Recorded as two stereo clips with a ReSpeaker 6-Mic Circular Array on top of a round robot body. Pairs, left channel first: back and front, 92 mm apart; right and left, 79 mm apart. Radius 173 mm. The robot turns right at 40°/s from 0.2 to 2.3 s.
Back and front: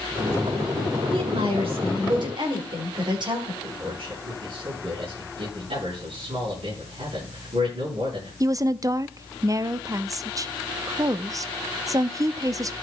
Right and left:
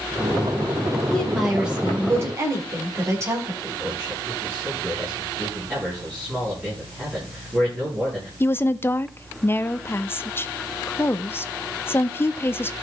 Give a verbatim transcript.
He admires me and will do anything that I tell him. Your lordship would be so good as to give me ever so small a bit of heaven, were it no more than... He was in a dark, narrow passage, closed, some few paces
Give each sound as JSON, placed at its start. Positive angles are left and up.
{"t": 1.1, "sound": "a woman speaking", "azimuth_deg": -10, "distance_m": 3.5}
{"t": 3.6, "sound": "a man speaking", "azimuth_deg": 15, "distance_m": 8.5}
{"t": 8.4, "sound": "a woman speaking", "azimuth_deg": -40, "distance_m": 0.8}